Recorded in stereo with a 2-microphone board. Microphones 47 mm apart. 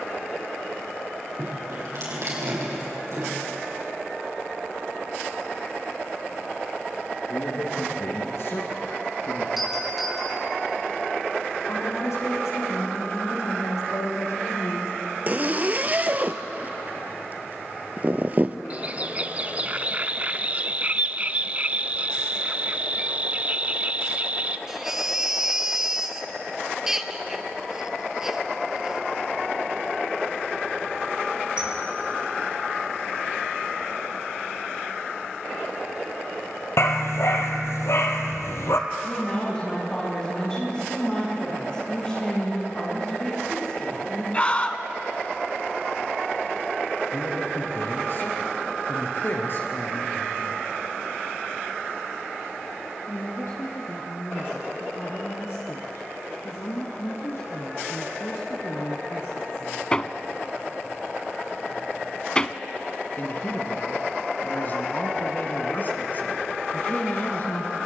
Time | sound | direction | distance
1.4 | dripping | 75° right (ahead or behind) | 5.5 m
7.3 | a man speaking | 70° left (ahead or behind) | 7.5 m
9.6 | a doorbell | centre (ahead or behind) | 3.5 m
11.7 | a woman speaking | 80° left | 8.5 m
15.3 | a zipper | 35° right (ahead or behind) | 0.9 m
18.7 | a bird | 30° right (ahead or behind) | 0.6 m
24.7 | a baby crying | 10° right (ahead or behind) | 1.0 m
31.6 | a squeak | 20° right (ahead or behind) | 4.5 m
36.8 | a dog barking | 65° left (ahead or behind) | 1.5 m
38.9 | a woman speaking | 15° left (ahead or behind) | 9.5 m
44.3 | a scream | 25° left (ahead or behind) | 1.4 m
47.1 | a man speaking | 50° left (ahead or behind) | 4 m
53.1 | a woman speaking | 60° left (ahead or behind) | 2.0 m
59.9 | hammering | 20° left (ahead or behind) | 0.6 m
63.2 | a man speaking | 40° left (ahead or behind) | 2 m
66.7 | a woman speaking | 40° left (ahead or behind) | 2.5 m